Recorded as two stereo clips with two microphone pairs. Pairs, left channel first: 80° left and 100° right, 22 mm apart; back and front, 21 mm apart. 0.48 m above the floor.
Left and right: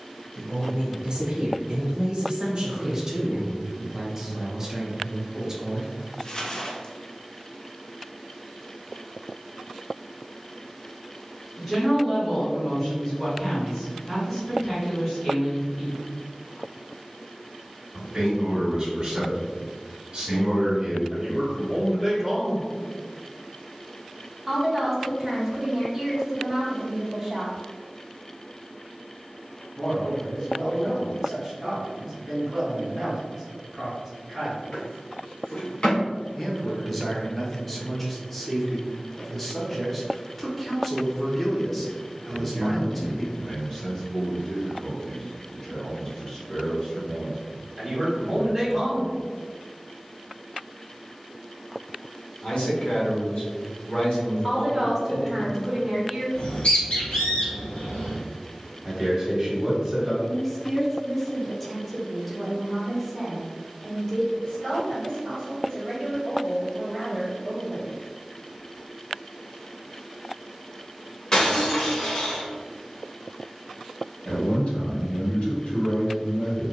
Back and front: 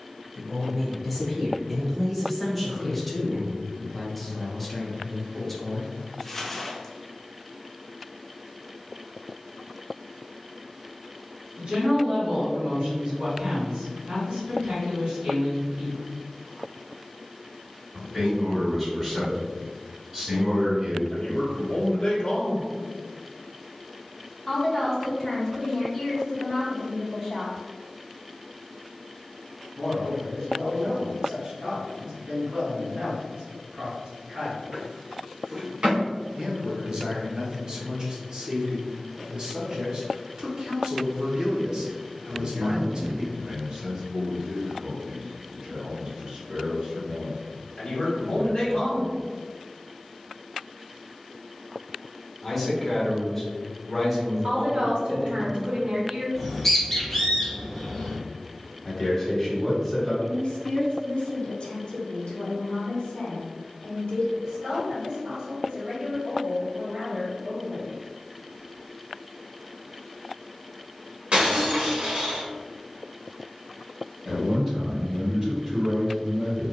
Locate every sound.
0.3 s a woman speaking: 90° right, 1.2 m
2.6 s a man speaking: 100° right, 0.7 m
6.2 s crumpling: 115° left, 0.5 m
11.6 s a woman speaking: 10° right, 1.9 m
17.9 s a man speaking: 70° right, 1.7 m
21.1 s a man speaking: straight behind, 1.0 m
24.5 s a woman speaking: 95° right, 1.3 m
29.8 s a man speaking: 15° right, 1.9 m
34.7 s a drawer: 40° left, 1.5 m
36.3 s a man speaking: 10° right, 0.9 m
42.3 s a man speaking: 20° left, 1.3 m
47.8 s a man speaking: 155° right, 1.4 m
52.4 s a man speaking: 90° left, 1.1 m
54.4 s a woman speaking: 20° right, 1.2 m
56.4 s a bird: 100° left, 1.2 m
58.9 s a man speaking: 100° right, 1.4 m
60.2 s a woman speaking: 165° left, 1.2 m
64.4 s a woman speaking: 25° left, 1.6 m
71.3 s breaking glass: 20° left, 1.1 m
74.2 s a man speaking: 75° left, 1.9 m